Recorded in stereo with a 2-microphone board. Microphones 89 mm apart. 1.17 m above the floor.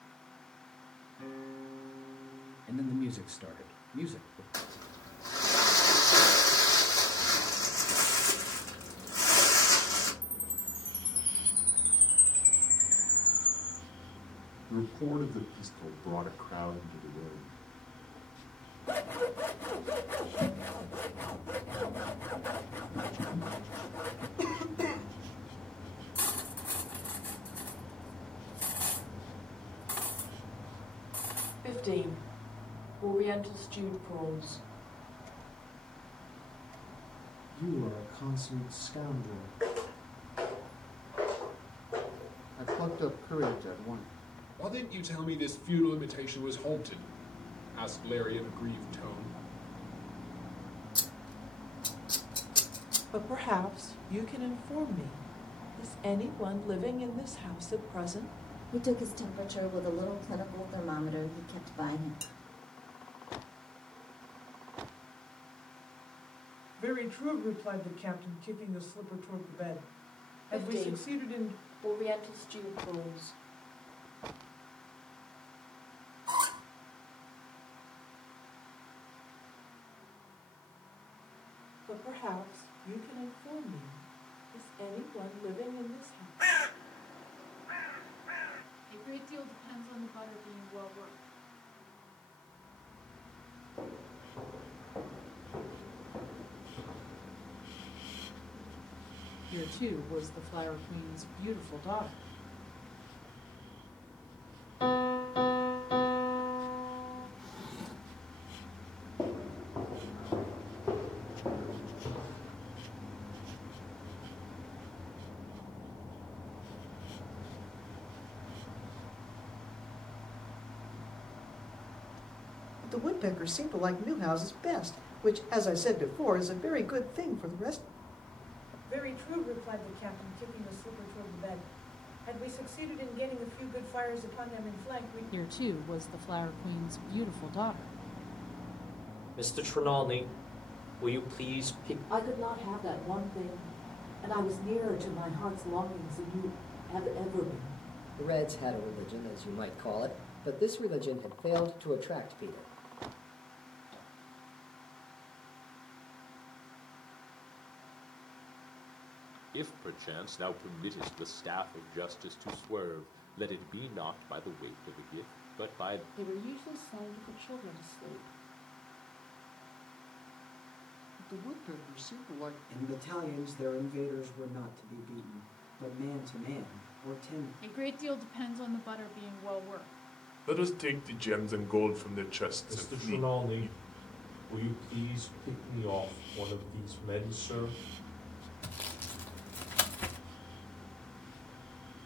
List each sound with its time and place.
1.2 s a guitar: 10° left (ahead or behind), 5.5 m
2.7 s a man speaking: 5° right (ahead or behind), 2 m
4.5 s crumpling: 35° left (ahead or behind), 2.5 m
10.2 s a chime: 20° left (ahead or behind), 4.5 m
14.7 s a man speaking: 50° left (ahead or behind), 1.6 m
18.9 s scissors: 25° left (ahead or behind), 0.7 m
24.4 s a cough: 15° left (ahead or behind), 2.5 m
26.1 s cutlery clinking: 25° left (ahead or behind), 1.6 m
31.6 s a woman speaking: 15° left (ahead or behind), 3.5 m
37.5 s a man speaking: 70° left (ahead or behind), 2 m
39.6 s footsteps: 5° left (ahead or behind), 3.5 m; by 43.6 s 45° left (ahead or behind), 3 m
42.6 s a man speaking: 45° left (ahead or behind), 1.2 m
44.6 s a man speaking: 35° left (ahead or behind), 1.6 m
51.0 s scissors: 65° left (ahead or behind), 1.6 m
53.1 s a woman speaking: 5° right (ahead or behind), 1.3 m
58.7 s a woman speaking: 45° left (ahead or behind), 2.5 m
62.2 s dishes clattering: 5° right (ahead or behind), 1.7 m
66.8 s a woman speaking: 10° left (ahead or behind), 3 m
70.5 s a woman speaking: 15° left (ahead or behind), 2.5 m
76.3 s a squeak: 55° right (ahead or behind), 0.6 m
81.9 s a woman speaking: 20° left (ahead or behind), 3 m
86.4 s a bird: 35° left (ahead or behind), 2.5 m
88.9 s a woman speaking: 10° left (ahead or behind), 6 m
93.8 s footsteps: 25° left (ahead or behind), 3.5 m; by 97.2 s 10° left (ahead or behind), 6 m
99.5 s a woman speaking: 40° left (ahead or behind), 1.7 m
104.8 s a piano: 65° left (ahead or behind), 2 m
107.4 s a drawer: 5° left (ahead or behind), 0.9 m
109.2 s footsteps: 30° left (ahead or behind), 1.8 m; by 112.5 s 20° left (ahead or behind), 3 m
122.8 s a man speaking: 10° right (ahead or behind), 1.4 m
128.9 s a woman speaking: 25° left (ahead or behind), 5.5 m
135.3 s a woman speaking: 50° left (ahead or behind), 0.5 m
139.4 s a man speaking: 10° left (ahead or behind), 1.5 m
142.1 s a woman speaking: centre (ahead or behind), 4 m
148.2 s a man speaking: 85° left, 1.2 m
153.9 s tapping: 15° left (ahead or behind), 6 m
159.5 s a man speaking: 45° right (ahead or behind), 0.6 m
166.2 s a woman speaking: 80° left, 1.7 m
171.2 s a man speaking: 10° left (ahead or behind), 1.1 m
172.7 s a man speaking: 10° left (ahead or behind), 6 m
177.6 s a woman speaking: 15° left (ahead or behind), 1.1 m
180.5 s a man speaking: 5° left (ahead or behind), 1.4 m
182.7 s a man speaking: 55° left (ahead or behind), 2.5 m
188.6 s sawing: 20° left (ahead or behind), 0.9 m